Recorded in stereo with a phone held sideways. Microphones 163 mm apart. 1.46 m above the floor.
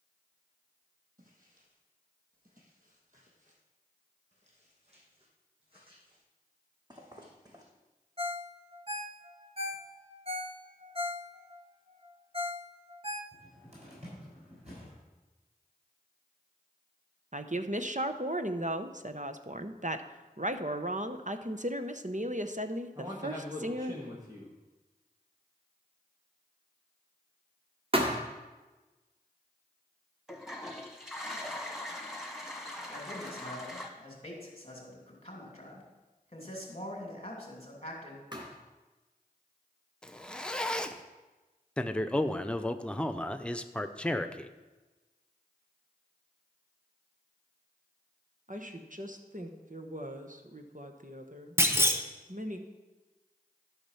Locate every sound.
1.2 s footsteps: 60° right (ahead or behind), 3 m; by 7.6 s 25° right (ahead or behind), 5.5 m
8.2 s a ringtone: 40° right (ahead or behind), 0.9 m
13.3 s a cupboard door: 45° right (ahead or behind), 5.5 m
17.3 s a woman speaking: 55° right (ahead or behind), 0.7 m
22.9 s a man speaking: 25° right (ahead or behind), 1.5 m
27.9 s a thud: 35° right (ahead or behind), 1.6 m
30.3 s a toilet flushing: centre (ahead or behind), 1.2 m
32.9 s a man speaking: 40° left (ahead or behind), 3 m
38.3 s a thud: 30° right (ahead or behind), 2.5 m
40.0 s a zipper: 5° left (ahead or behind), 0.6 m
41.8 s a man speaking: 5° left (ahead or behind), 0.6 m
48.5 s a woman speaking: 60° right (ahead or behind), 1.1 m
51.6 s a clunk: 15° right (ahead or behind), 0.9 m